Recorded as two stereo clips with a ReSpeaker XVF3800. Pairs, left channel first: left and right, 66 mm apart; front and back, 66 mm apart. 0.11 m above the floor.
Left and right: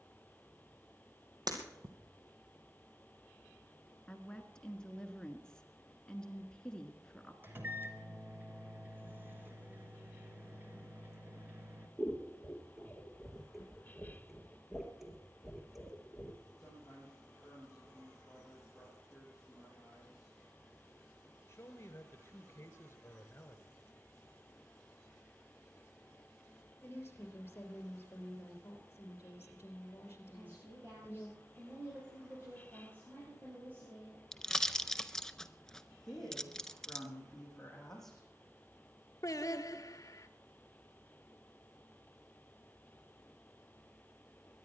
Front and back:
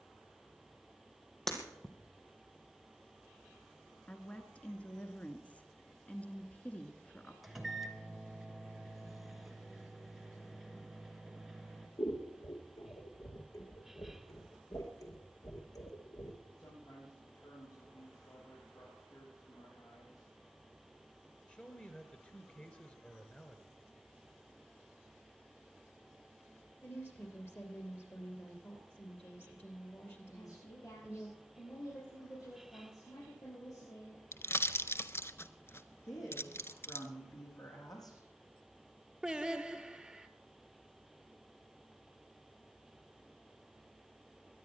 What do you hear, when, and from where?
1.5 s breaking glass: 85° right, 2.5 m
4.1 s a woman speaking: 30° left, 1.2 m
7.4 s a microwave: 95° right, 1.4 m
12.0 s scissors: 5° right, 2 m
16.6 s a man speaking: 5° right, 6.5 m
21.5 s a man speaking: 65° left, 1.6 m
26.8 s a woman speaking: 40° left, 3 m
30.3 s a woman speaking: 25° right, 5 m
34.3 s a pop: 15° left, 0.5 m
36.1 s a woman speaking: 5° left, 5.5 m
39.2 s singing: 100° left, 0.7 m